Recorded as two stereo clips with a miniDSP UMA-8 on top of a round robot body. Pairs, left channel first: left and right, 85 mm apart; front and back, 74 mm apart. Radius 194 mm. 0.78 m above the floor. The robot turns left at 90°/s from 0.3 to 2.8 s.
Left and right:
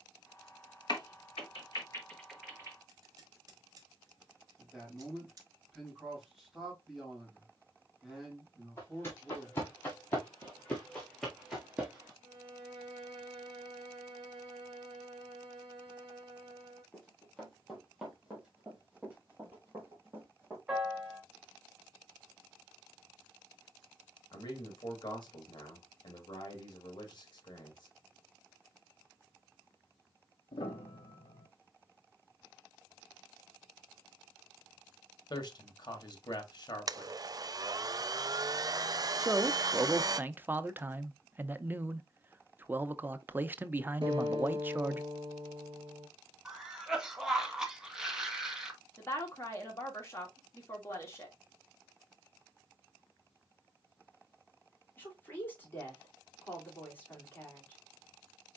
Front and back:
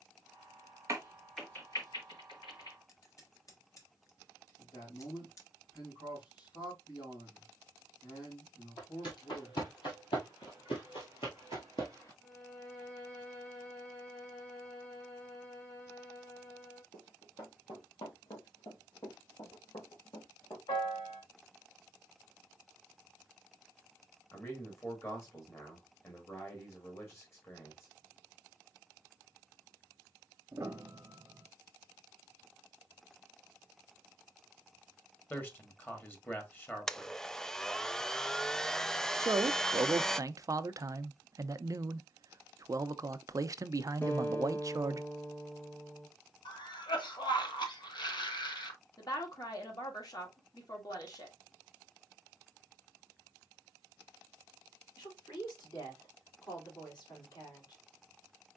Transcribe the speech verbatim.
At that moment, Pencroft stopped the arm, and in a hoarse voice, I'm reading the four Gospels now, and the varieties of religious experience. Thurston caught his breath sharply. So, Provo thanked Father Time, and at noon, twelve o'clock placed him behind him on the white charger. The battle cry in a barber shop before blood is shed. You shall freeze to death, called the voice from the carriage.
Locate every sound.
0.9 s a crack: 125° left, 0.7 m; by 2.8 s 40° right, 0.7 m
2.9 s scissors: 45° right, 1.6 m
4.6 s a man speaking: straight ahead, 3.5 m
8.8 s footsteps: 30° left, 2 m; by 12.1 s 40° right, 0.8 m
12.2 s a violin: 65° right, 1.8 m
16.9 s running footsteps: 20° left, 1.4 m; by 20.6 s 25° right, 3 m
20.7 s a piano: 15° right, 3 m
24.3 s a man speaking: 60° left, 1.5 m
30.5 s a piano: 120° left, 0.6 m
35.3 s a man speaking: 65° left, 1.5 m
36.9 s a blender: 80° right, 0.6 m
39.2 s a man speaking: 150° right, 0.7 m
44.0 s a guitar: 60° right, 3 m
46.5 s a cough: 5° right, 1.7 m
49.0 s a woman speaking: 35° left, 1.7 m
55.0 s a woman speaking: 25° left, 2.5 m